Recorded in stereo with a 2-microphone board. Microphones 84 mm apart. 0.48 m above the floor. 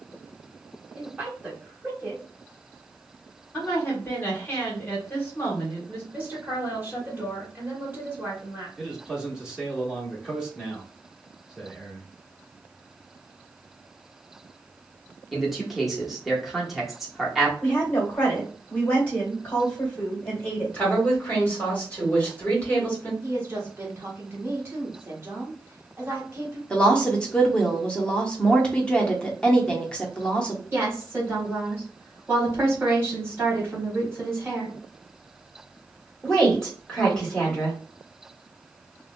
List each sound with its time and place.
1.0 s a woman speaking: 15° right (ahead or behind), 1.4 m
3.5 s a woman speaking: 20° left (ahead or behind), 1.3 m
6.1 s a woman speaking: 20° right (ahead or behind), 1.4 m
8.8 s a man speaking: 10° right (ahead or behind), 1.0 m
15.3 s a man speaking: centre (ahead or behind), 0.8 m
17.6 s a woman speaking: 15° left (ahead or behind), 1.7 m
20.8 s a woman speaking: 20° left (ahead or behind), 1.5 m
23.2 s a woman speaking: 30° right (ahead or behind), 1.0 m
26.7 s a woman speaking: 15° left (ahead or behind), 0.7 m
30.7 s a woman speaking: 30° right (ahead or behind), 1.5 m
36.2 s a woman speaking: 10° left (ahead or behind), 1.4 m